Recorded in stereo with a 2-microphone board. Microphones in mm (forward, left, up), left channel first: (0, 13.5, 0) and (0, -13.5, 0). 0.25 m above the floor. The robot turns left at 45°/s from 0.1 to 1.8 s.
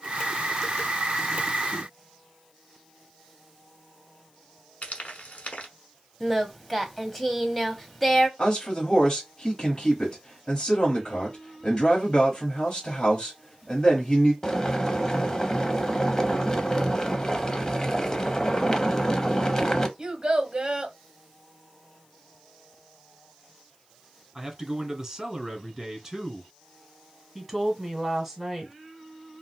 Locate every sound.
4.8 s frying: 60° left (ahead or behind), 1.0 m
6.2 s singing: 10° left (ahead or behind), 0.6 m
8.4 s a man speaking: 30° left (ahead or behind), 1.2 m
14.4 s boiling: 30° left (ahead or behind), 0.5 m
20.0 s a child speaking: 30° right (ahead or behind), 0.7 m
24.4 s a man speaking: 15° right (ahead or behind), 1.5 m
27.4 s a woman speaking: 5° right (ahead or behind), 1.7 m